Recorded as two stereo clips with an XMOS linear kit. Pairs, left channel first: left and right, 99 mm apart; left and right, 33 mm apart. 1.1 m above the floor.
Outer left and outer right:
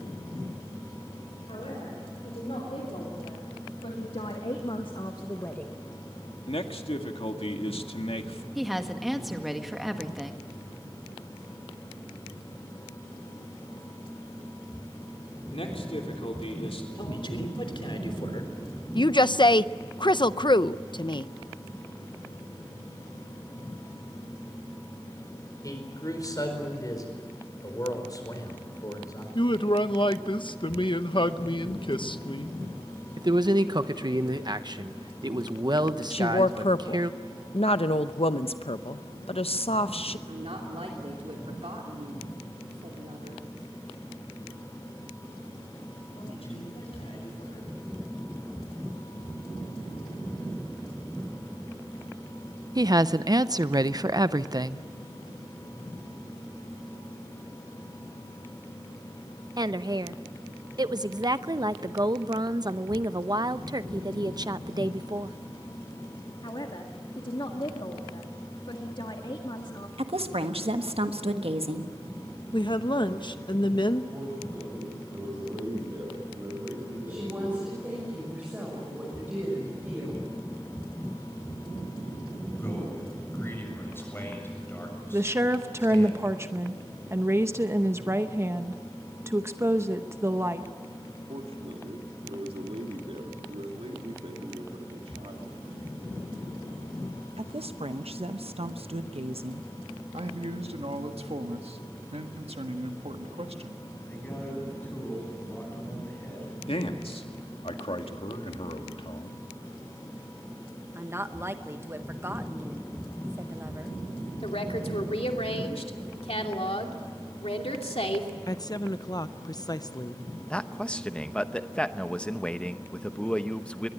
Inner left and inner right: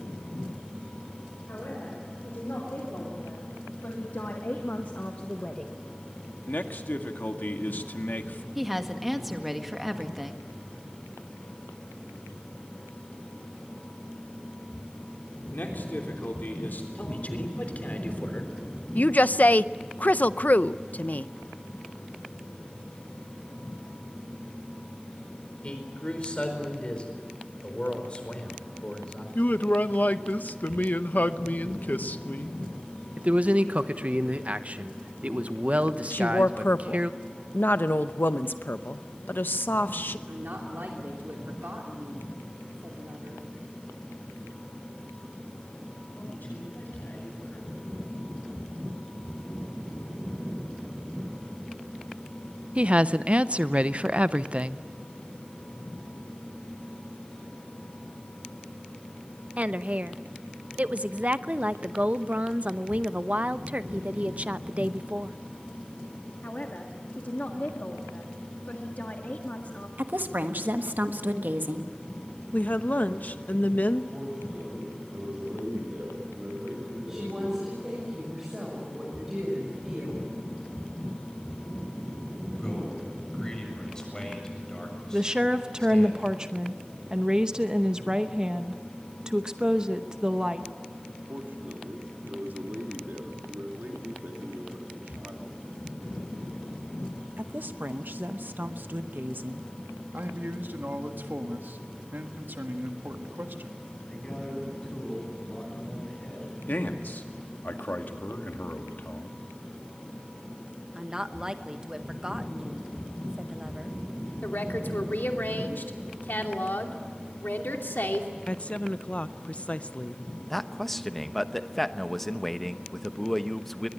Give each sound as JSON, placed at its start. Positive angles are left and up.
{"t": 1.5, "sound": "a man speaking", "side_deg": 75, "distance_m": 5.5}
{"t": 6.5, "sound": "a man speaking", "side_deg": 70, "distance_m": 1.6}
{"t": 8.6, "sound": "a woman speaking", "side_deg": 0, "distance_m": 1.7}
{"t": 15.5, "sound": "a man speaking", "side_deg": 75, "distance_m": 4.0}
{"t": 16.9, "sound": "a man speaking", "side_deg": 55, "distance_m": 3.0}
{"t": 18.9, "sound": "a woman speaking", "side_deg": 50, "distance_m": 0.6}
{"t": 25.6, "sound": "a man speaking", "side_deg": 40, "distance_m": 4.5}
{"t": 29.4, "sound": "a man speaking", "side_deg": 55, "distance_m": 1.0}
{"t": 33.2, "sound": "a man speaking", "side_deg": -45, "distance_m": 1.1}
{"t": 36.1, "sound": "a woman speaking", "side_deg": 75, "distance_m": 0.7}
{"t": 40.3, "sound": "a woman speaking", "side_deg": -85, "distance_m": 3.0}
{"t": 46.1, "sound": "a man speaking", "side_deg": 70, "distance_m": 8.5}
{"t": 52.8, "sound": "a woman speaking", "side_deg": -40, "distance_m": 0.6}
{"t": 59.6, "sound": "a woman speaking", "side_deg": -45, "distance_m": 0.7}
{"t": 66.4, "sound": "a man speaking", "side_deg": 50, "distance_m": 1.7}
{"t": 70.0, "sound": "a woman speaking", "side_deg": -75, "distance_m": 1.4}
{"t": 72.5, "sound": "a woman speaking", "side_deg": 50, "distance_m": 1.0}
{"t": 74.1, "sound": "a man speaking", "side_deg": -35, "distance_m": 5.0}
{"t": 77.1, "sound": "a woman speaking", "side_deg": -20, "distance_m": 6.5}
{"t": 82.6, "sound": "a man speaking", "side_deg": 25, "distance_m": 7.0}
{"t": 85.1, "sound": "a woman speaking", "side_deg": -25, "distance_m": 0.8}
{"t": 91.3, "sound": "a man speaking", "side_deg": -75, "distance_m": 3.0}
{"t": 97.4, "sound": "a woman speaking", "side_deg": -80, "distance_m": 0.8}
{"t": 100.1, "sound": "a man speaking", "side_deg": -85, "distance_m": 1.4}
{"t": 104.1, "sound": "a man speaking", "side_deg": 20, "distance_m": 8.5}
{"t": 106.7, "sound": "a man speaking", "side_deg": 70, "distance_m": 2.0}
{"t": 111.0, "sound": "a woman speaking", "side_deg": -25, "distance_m": 1.4}
{"t": 114.4, "sound": "a woman speaking", "side_deg": 75, "distance_m": 2.5}
{"t": 118.5, "sound": "a woman speaking", "side_deg": 40, "distance_m": 0.6}
{"t": 120.5, "sound": "a man speaking", "side_deg": 10, "distance_m": 0.9}